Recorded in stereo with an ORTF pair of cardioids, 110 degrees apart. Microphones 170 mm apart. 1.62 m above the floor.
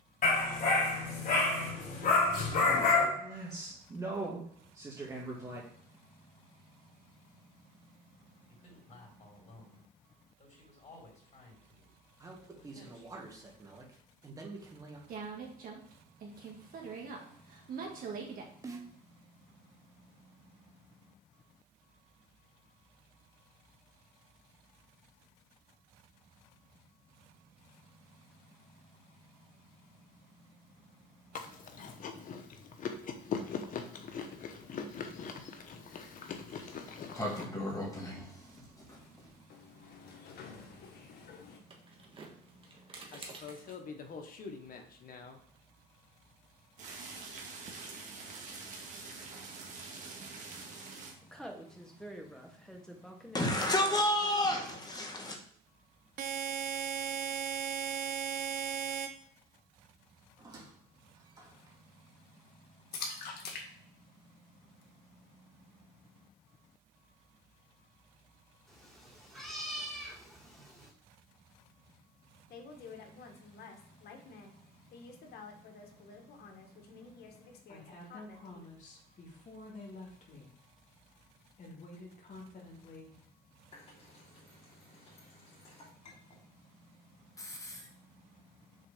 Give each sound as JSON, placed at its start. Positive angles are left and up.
{"t": 0.2, "sound": "a dog barking", "azimuth_deg": 50, "distance_m": 3.5}
{"t": 3.2, "sound": "a man speaking", "azimuth_deg": -20, "distance_m": 1.9}
{"t": 8.5, "sound": "a man speaking", "azimuth_deg": 40, "distance_m": 4.0}
{"t": 12.2, "sound": "a man speaking", "azimuth_deg": -20, "distance_m": 2.0}
{"t": 15.1, "sound": "a woman speaking", "azimuth_deg": -55, "distance_m": 1.9}
{"t": 18.6, "sound": "a snare drum", "azimuth_deg": -20, "distance_m": 1.0}
{"t": 31.4, "sound": "chewing", "azimuth_deg": 50, "distance_m": 1.0}
{"t": 36.5, "sound": "a sliding door", "azimuth_deg": 20, "distance_m": 2.0}
{"t": 39.5, "sound": "a sliding door", "azimuth_deg": 65, "distance_m": 1.3}
{"t": 41.7, "sound": "keys jangling", "azimuth_deg": -30, "distance_m": 1.4}
{"t": 43.1, "sound": "a man speaking", "azimuth_deg": 55, "distance_m": 1.3}
{"t": 46.8, "sound": "boiling", "azimuth_deg": -45, "distance_m": 1.9}
{"t": 51.2, "sound": "a woman speaking", "azimuth_deg": 5, "distance_m": 1.5}
{"t": 53.4, "sound": "a shout", "azimuth_deg": 20, "distance_m": 1.7}
{"t": 56.2, "sound": "a buzzer", "azimuth_deg": -55, "distance_m": 0.9}
{"t": 60.4, "sound": "a squeak", "azimuth_deg": -25, "distance_m": 2.0}
{"t": 62.9, "sound": "a splash", "azimuth_deg": 65, "distance_m": 1.7}
{"t": 68.7, "sound": "a cat meowing", "azimuth_deg": 5, "distance_m": 3.0}
{"t": 72.5, "sound": "a woman speaking", "azimuth_deg": 65, "distance_m": 1.6}
{"t": 77.7, "sound": "a woman speaking", "azimuth_deg": 45, "distance_m": 2.5}
{"t": 83.7, "sound": "a running tap", "azimuth_deg": 35, "distance_m": 3.0}
{"t": 86.0, "sound": "a clink", "azimuth_deg": 40, "distance_m": 4.5}
{"t": 87.4, "sound": "a hiss", "azimuth_deg": 20, "distance_m": 1.2}